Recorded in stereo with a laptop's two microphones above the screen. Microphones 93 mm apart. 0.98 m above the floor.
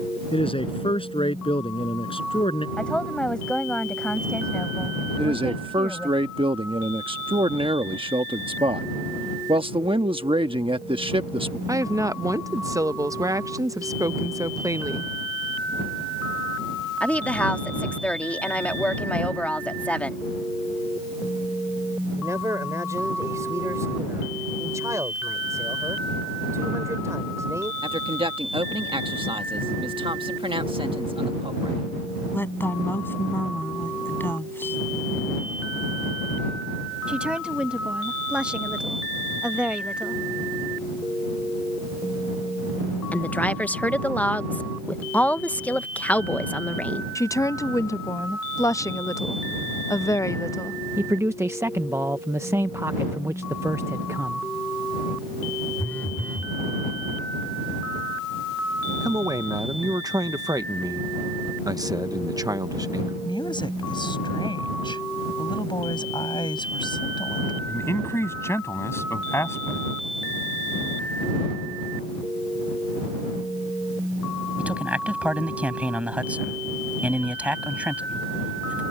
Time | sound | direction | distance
0.3 | a man speaking | 80° left | ?
2.8 | a woman speaking | 10° left (ahead or behind) | ?
5.2 | a man speaking | 70° right (ahead or behind) | ?
11.7 | a woman speaking | 35° right (ahead or behind) | ?
17.0 | a woman speaking | 15° left (ahead or behind) | ?
22.2 | a man speaking | 35° right (ahead or behind) | ?
27.8 | a woman speaking | 70° right (ahead or behind) | ?
32.3 | a woman speaking | 25° left (ahead or behind) | ?
37.1 | a woman speaking | 15° right (ahead or behind) | ?
43.1 | a woman speaking | 15° left (ahead or behind) | ?
47.1 | a woman speaking | 35° left (ahead or behind) | ?
51.0 | a man speaking | 30° right (ahead or behind) | ?
55.8 | a phone buzzing | 20° left (ahead or behind) | ?
59.0 | a man speaking | 40° right (ahead or behind) | ?
63.2 | a woman speaking | 55° left (ahead or behind) | ?
67.7 | a man speaking | 30° left (ahead or behind) | ?
74.6 | a man speaking | 15° right (ahead or behind) | ?